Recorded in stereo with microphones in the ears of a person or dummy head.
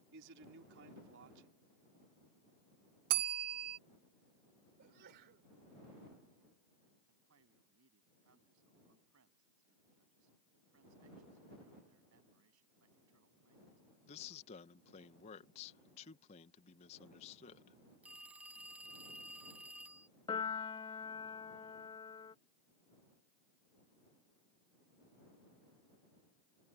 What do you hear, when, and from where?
0.1 s a man speaking: 70° right (ahead or behind)
3.1 s a bell: 45° right (ahead or behind)
4.8 s a sneeze: 55° right (ahead or behind)
7.1 s a man speaking: 80° right
14.1 s a man speaking: 35° left (ahead or behind)
18.0 s a phone ringing: 10° right (ahead or behind)
20.3 s a piano: 20° left (ahead or behind)